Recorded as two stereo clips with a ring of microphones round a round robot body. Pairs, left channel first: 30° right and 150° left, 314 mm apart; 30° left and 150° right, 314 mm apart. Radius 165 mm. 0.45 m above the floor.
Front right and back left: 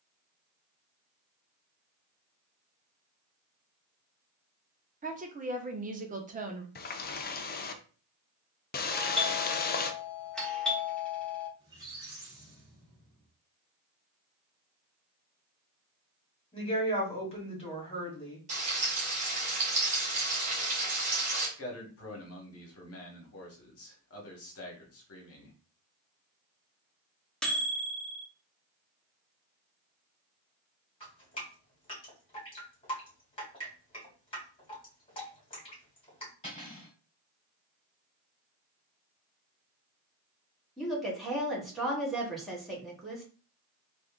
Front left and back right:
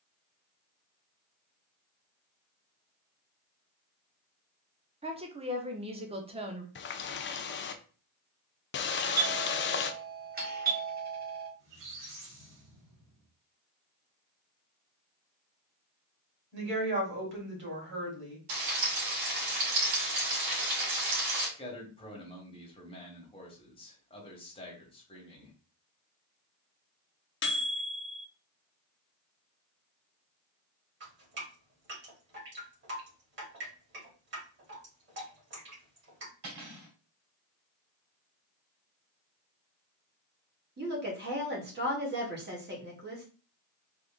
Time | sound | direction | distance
5.0 | a woman speaking | 165° left | 0.7 m
6.8 | a running tap | 10° left | 0.5 m
8.9 | a doorbell | 115° right | 1.4 m
11.6 | a squeak | 135° right | 1.5 m
16.5 | a woman speaking | 100° right | 2 m
18.5 | frying | 145° right | 2 m
21.6 | a man speaking | 35° right | 1.3 m
27.4 | a microwave | 55° left | 0.7 m
31.0 | dripping | 100° right | 2 m
36.4 | cutlery clinking | 100° right | 2.5 m
40.8 | a woman speaking | 120° right | 1.6 m